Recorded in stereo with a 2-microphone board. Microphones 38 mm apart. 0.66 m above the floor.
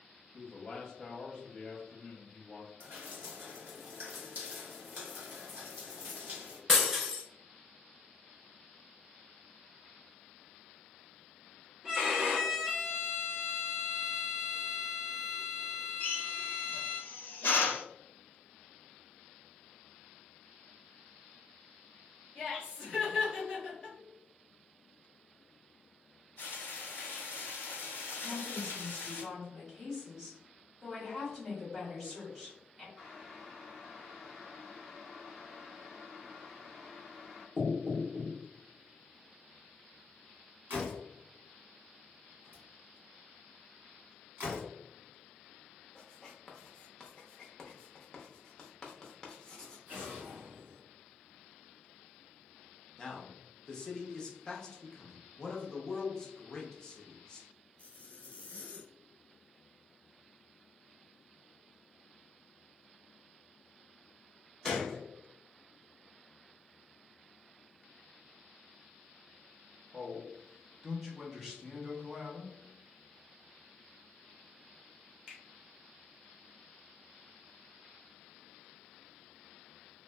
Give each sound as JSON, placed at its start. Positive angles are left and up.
{"t": 0.3, "sound": "a man speaking", "side_deg": 20, "distance_m": 0.6}
{"t": 2.8, "sound": "dripping", "side_deg": -50, "distance_m": 1.2}
{"t": 6.7, "sound": "breaking glass", "side_deg": -5, "distance_m": 0.7}
{"t": 11.8, "sound": "a violin", "side_deg": -10, "distance_m": 1.1}
{"t": 16.0, "sound": "a drill", "side_deg": 60, "distance_m": 0.5}
{"t": 22.4, "sound": "laughter", "side_deg": -15, "distance_m": 2.0}
{"t": 26.4, "sound": "frying", "side_deg": 65, "distance_m": 1.1}
{"t": 28.2, "sound": "a woman speaking", "side_deg": -15, "distance_m": 1.9}
{"t": 33.0, "sound": "boiling", "side_deg": 0, "distance_m": 1.1}
{"t": 37.6, "sound": "knocking", "side_deg": -40, "distance_m": 1.1}
{"t": 40.7, "sound": "a door slam", "side_deg": -55, "distance_m": 1.6}
{"t": 46.0, "sound": "writing", "side_deg": 20, "distance_m": 0.6}
{"t": 49.9, "sound": "an explosion", "side_deg": -55, "distance_m": 1.4}
{"t": 53.0, "sound": "a man speaking", "side_deg": 20, "distance_m": 0.6}
{"t": 57.8, "sound": "a zipper", "side_deg": 35, "distance_m": 0.6}
{"t": 64.6, "sound": "a gunshot", "side_deg": 10, "distance_m": 0.9}
{"t": 69.9, "sound": "a man speaking", "side_deg": -10, "distance_m": 0.8}
{"t": 75.3, "sound": "a finger snap", "side_deg": -20, "distance_m": 0.8}